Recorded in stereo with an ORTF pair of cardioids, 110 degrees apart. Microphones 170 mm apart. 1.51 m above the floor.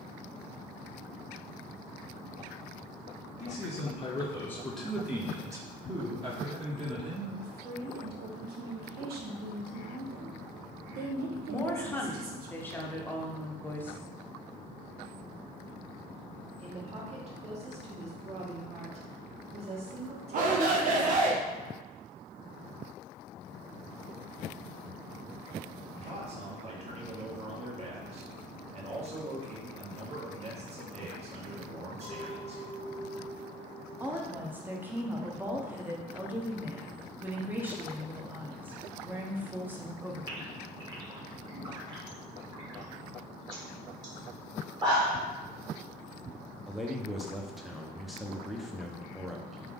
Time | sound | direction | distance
3.4 | a man speaking | 55° left | 0.9 m
7.4 | a woman speaking | 70° right | 0.9 m
11.5 | a woman speaking | 10° left | 0.8 m
16.6 | a woman speaking | 40° right | 1.5 m
20.3 | a shout | 55° right | 0.6 m
25.9 | a man speaking | 40° right | 1.2 m
32.0 | a clink | 25° right | 1.7 m
34.0 | a woman speaking | 10° right | 0.8 m
40.3 | a gasp | 25° right | 1.5 m
46.7 | a man speaking | straight ahead | 0.7 m